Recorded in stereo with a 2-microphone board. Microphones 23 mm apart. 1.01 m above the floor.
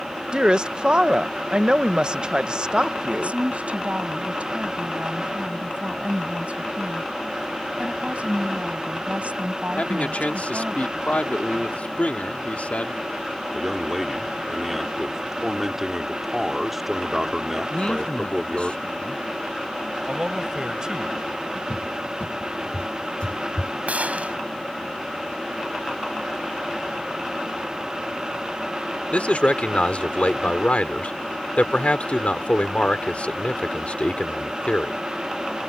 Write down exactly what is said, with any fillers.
Dearest Clara, I know we mustn't try to stop you. It seemed to Dolly a terribly long time before any answer came, but it wasn't any longer, less than five Having a chance to speak privately with Springer, he said, "A young lady in the act of tormenting a guitar strung about her neck mm-hmm. by a couple of yards. A love affair, too. This is recognized of late by writers, though perhaps do not fully mark its significance to economic theory.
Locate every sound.
0.3 s a woman speaking: 40° right (ahead or behind)
3.1 s a woman speaking: 65° right (ahead or behind)
9.8 s a man speaking: 80° left
13.5 s a man speaking: 5° right (ahead or behind)
17.7 s a man speaking: 45° left (ahead or behind)
20.1 s a man speaking: 35° right (ahead or behind)
21.7 s a cupboard door: 55° left (ahead or behind)
23.9 s a gunshot: 85° right
29.1 s a man speaking: 60° left (ahead or behind)